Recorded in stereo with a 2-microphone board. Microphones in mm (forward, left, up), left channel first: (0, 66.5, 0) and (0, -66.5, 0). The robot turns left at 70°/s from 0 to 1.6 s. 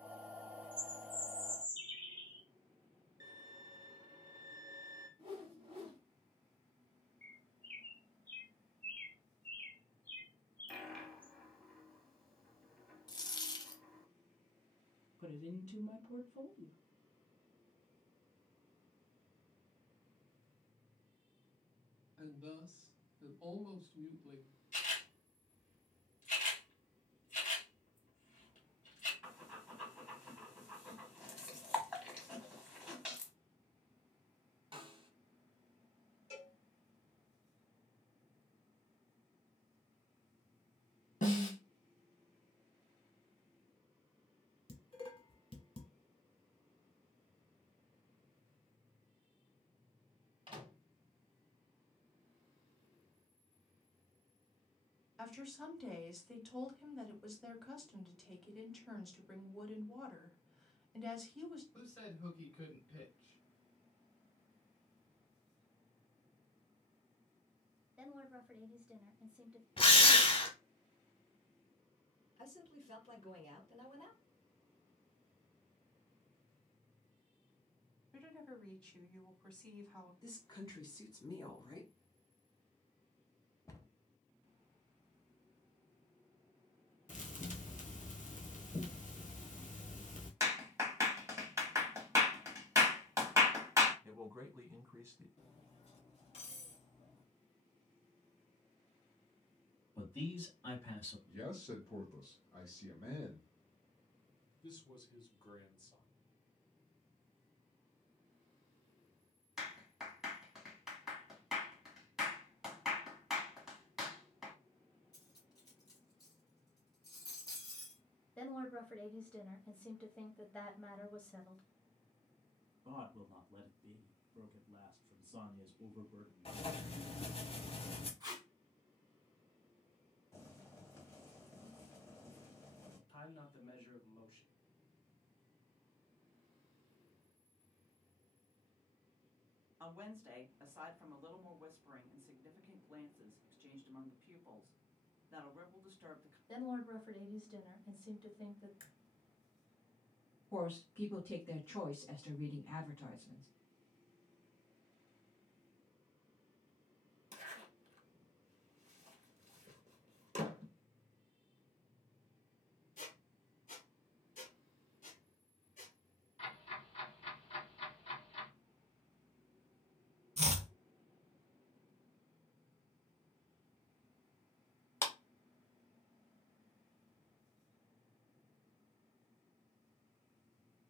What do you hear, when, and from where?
0.7 s a bird: 80° right, 1.2 m; by 2.4 s 140° right, 1.2 m
3.2 s a violin: 30° right (ahead or behind), 1.0 m
5.2 s a whoosh: 40° right (ahead or behind), 1.2 m
7.2 s a bird: 10° left (ahead or behind), 0.7 m
10.7 s a dropped coin: centre (ahead or behind), 0.8 m
13.1 s a dropped coin: 30° left (ahead or behind), 0.5 m
15.2 s a woman speaking: 65° left (ahead or behind), 2 m
22.2 s a woman speaking: 10° right (ahead or behind), 1.3 m
24.7 s a camera shutter: 75° left (ahead or behind), 1.8 m
29.2 s breathing: 5° right (ahead or behind), 1.3 m
34.7 s a snare drum: 40° right (ahead or behind), 0.5 m
36.3 s a cowbell: 55° left (ahead or behind), 2.5 m
41.2 s a snare drum: 85° left, 1.5 m
44.7 s dishes clattering: 45° left (ahead or behind), 1.1 m
50.5 s a microwave: 40° right (ahead or behind), 1.2 m
55.2 s a woman speaking: centre (ahead or behind), 1.1 m
61.7 s a man speaking: 15° left (ahead or behind), 2 m
68.0 s a woman speaking: 5° right (ahead or behind), 1.0 m
69.8 s a drill: 45° left (ahead or behind), 0.8 m
72.4 s a woman speaking: 60° left (ahead or behind), 2.5 m
78.1 s a woman speaking: centre (ahead or behind), 1.1 m
80.2 s a woman speaking: 30° left (ahead or behind), 1.1 m
83.7 s a cupboard door: 25° left (ahead or behind), 0.6 m
87.1 s a thud: 75° left (ahead or behind), 1.3 m
90.4 s a clap: 20° right (ahead or behind), 1.3 m
94.0 s a man speaking: 20° right (ahead or behind), 1.4 m
95.4 s cutlery clinking: 50° left (ahead or behind), 1.4 m
100.0 s a man speaking: 20° left (ahead or behind), 1.8 m
101.3 s a man speaking: 25° left (ahead or behind), 1.3 m
104.6 s a man speaking: 35° left (ahead or behind), 1.2 m
109.6 s a clap: centre (ahead or behind), 1.8 m
115.1 s cutlery clinking: 30° left (ahead or behind), 1.5 m
118.4 s a woman speaking: 10° left (ahead or behind), 0.9 m
122.8 s a man speaking: 40° right (ahead or behind), 1.6 m
126.5 s writing: 45° left (ahead or behind), 0.7 m
128.2 s tape being pulled: 30° right (ahead or behind), 1.4 m
130.3 s boiling: 20° left (ahead or behind), 1.3 m
133.1 s a man speaking: 40° left (ahead or behind), 2.0 m
139.8 s a woman speaking: 15° right (ahead or behind), 1.2 m
146.5 s a woman speaking: 35° left (ahead or behind), 1.4 m
148.8 s a crack: 40° right (ahead or behind), 1.0 m
150.5 s a woman speaking: 20° left (ahead or behind), 1.4 m
157.3 s a zipper: 65° right (ahead or behind), 1.0 m
163.0 s a squeak: 80° left, 0.7 m
166.4 s ticking: 50° left (ahead or behind), 2.5 m
170.4 s chopping: 55° right (ahead or behind), 0.5 m
175.0 s a clap: 20° left (ahead or behind), 0.7 m